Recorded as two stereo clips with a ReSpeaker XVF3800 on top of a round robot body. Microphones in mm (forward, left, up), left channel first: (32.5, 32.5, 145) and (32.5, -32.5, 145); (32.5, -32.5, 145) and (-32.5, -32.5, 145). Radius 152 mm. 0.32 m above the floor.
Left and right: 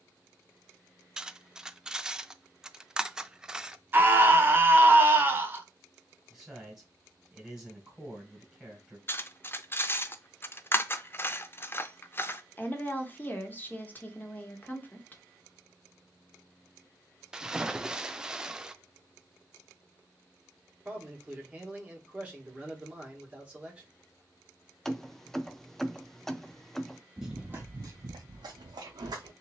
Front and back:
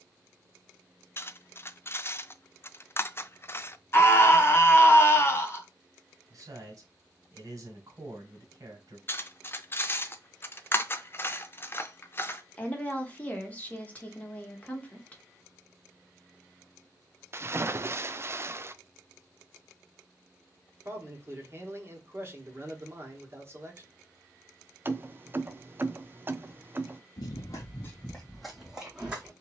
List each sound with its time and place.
1.2 s cutlery clinking: 15° right, 0.5 m
3.9 s a scream: 40° right, 1.4 m
6.3 s a man speaking: 175° right, 2.5 m
9.1 s cutlery clinking: 40° left, 0.6 m
12.6 s a woman speaking: 50° left, 1.2 m
17.3 s a splash: 165° right, 0.6 m
20.9 s a man speaking: 155° right, 1.7 m
24.9 s keys jangling: 170° left, 0.6 m
27.2 s running footsteps: 5° right, 0.6 m; by 29.3 s 110° right, 1.4 m